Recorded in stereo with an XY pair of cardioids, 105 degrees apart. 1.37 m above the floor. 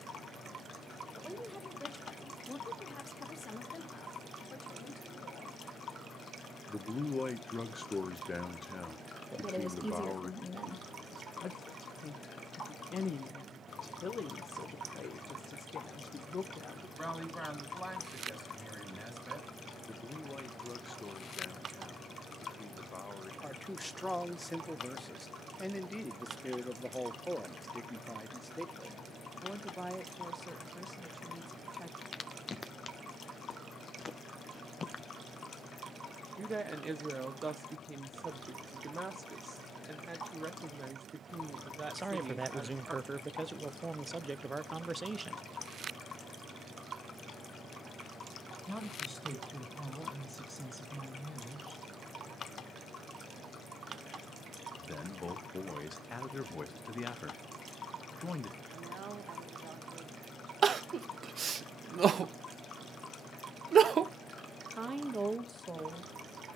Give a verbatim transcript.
When you have your good friends, one could perhaps cover some of them up for children. The Blue Light drugstore is downtown. But between it was the Bowery. I think any utility sort of place is just getting to be looked at. Raleigh Brown the Flag suggested here in Nesbeth. The Blue Light drugstore is downtown between the Bowery. Are two strong, simple verses, and indeed the spirit of the whole poem is dignified and stately. I want to buy it for a certain personage who needs protection. Judah and Israel thus became subjects to Damascus, and had to recognize the kingdom of that Sorry for that, Resume Parker, because it will form the subject of our conversation. How did you state your power and the success of my marriage? Then both boys added their voices to the effort. Joined it. No. No. Kind old soul.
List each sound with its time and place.
1.1 s a woman speaking: 5° right, 1.6 m; by 5.6 s 70° left, 2 m
6.7 s a man speaking: 25° left, 0.9 m
9.3 s a woman speaking: 5° left, 2 m
11.1 s a woman speaking: 50° left, 0.9 m
17.0 s a woman speaking: straight ahead, 2.5 m
19.8 s a man speaking: 25° left, 1.1 m
23.4 s a man speaking: 5° left, 0.7 m
29.4 s a woman speaking: 5° right, 1.5 m
32.0 s a crack: 35° left, 0.8 m
36.4 s a woman speaking: 30° right, 0.8 m
41.9 s a man speaking: 25° right, 0.5 m
48.7 s a woman speaking: straight ahead, 2.5 m
54.8 s a man speaking: 30° left, 0.8 m
58.7 s a man speaking: 65° right, 1.4 m
60.6 s crying: 45° right, 0.6 m
64.7 s a woman speaking: 25° right, 1.4 m